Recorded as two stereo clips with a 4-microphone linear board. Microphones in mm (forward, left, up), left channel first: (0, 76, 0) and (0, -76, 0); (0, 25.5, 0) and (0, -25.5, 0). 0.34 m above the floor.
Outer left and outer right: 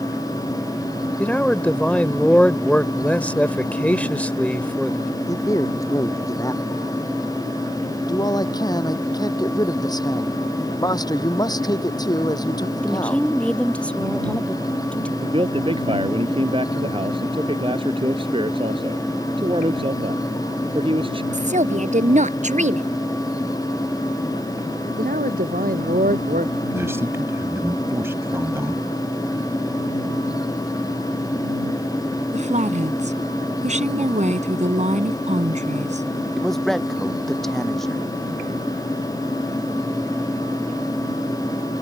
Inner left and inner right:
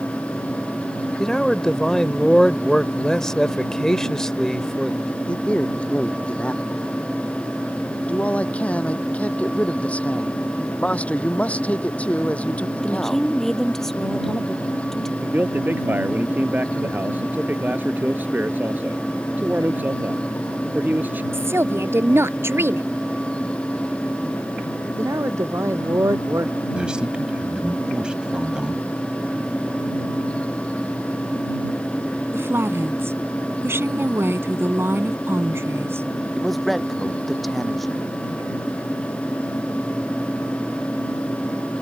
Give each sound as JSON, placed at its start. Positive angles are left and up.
{"t": 1.2, "sound": "a man speaking", "side_deg": 10}
{"t": 5.3, "sound": "a man speaking", "side_deg": 20}
{"t": 8.1, "sound": "a man speaking", "side_deg": 25}
{"t": 12.8, "sound": "a woman speaking", "side_deg": 10}
{"t": 15.2, "sound": "a man speaking", "side_deg": -35}
{"t": 21.3, "sound": "a woman speaking", "side_deg": -55}
{"t": 25.0, "sound": "a man speaking", "side_deg": -70}
{"t": 26.7, "sound": "a man speaking", "side_deg": -15}
{"t": 32.3, "sound": "a woman speaking", "side_deg": -50}
{"t": 36.4, "sound": "a man speaking", "side_deg": 0}